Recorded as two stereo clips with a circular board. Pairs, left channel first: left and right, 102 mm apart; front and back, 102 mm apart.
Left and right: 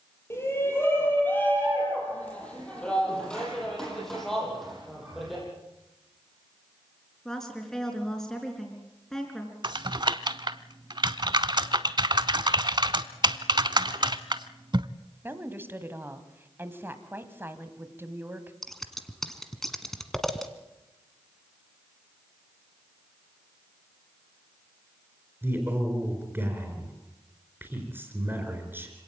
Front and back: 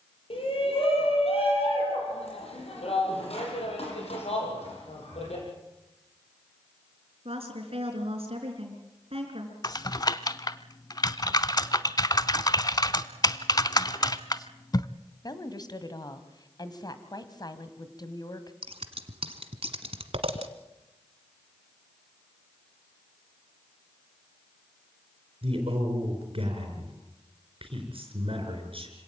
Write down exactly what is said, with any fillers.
Rossiter failed and lost everything. Bankrupt. Belle understood it all and sat quite silent with demure. The old gang, Pete's marriage.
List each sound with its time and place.
0.3 s a shout: 25° left, 7 m; by 5.4 s straight ahead, 10 m
7.2 s a woman speaking: 175° left, 4.5 m
9.6 s typing on a keyboard: 50° right, 0.6 m
15.2 s a woman speaking: 30° right, 1.8 m
18.6 s scissors: 175° left, 1.4 m
25.4 s a man speaking: 160° right, 4.5 m